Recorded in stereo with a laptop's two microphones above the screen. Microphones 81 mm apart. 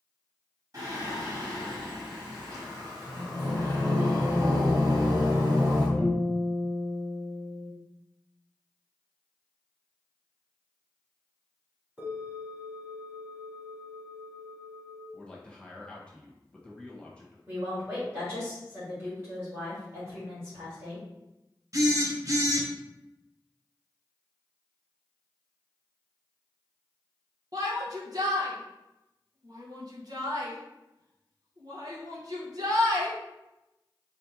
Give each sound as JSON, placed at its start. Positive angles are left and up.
{"t": 0.7, "sound": "singing", "side_deg": -45, "distance_m": 1.6}
{"t": 6.0, "sound": "a guitar", "side_deg": 5, "distance_m": 0.8}
{"t": 12.0, "sound": "a bell", "side_deg": -15, "distance_m": 2.0}
{"t": 15.1, "sound": "a man speaking", "side_deg": 10, "distance_m": 1.3}
{"t": 17.5, "sound": "a woman speaking", "side_deg": -30, "distance_m": 1.9}
{"t": 21.7, "sound": "a phone buzzing", "side_deg": -40, "distance_m": 0.7}
{"t": 27.5, "sound": "a shout", "side_deg": -50, "distance_m": 0.9}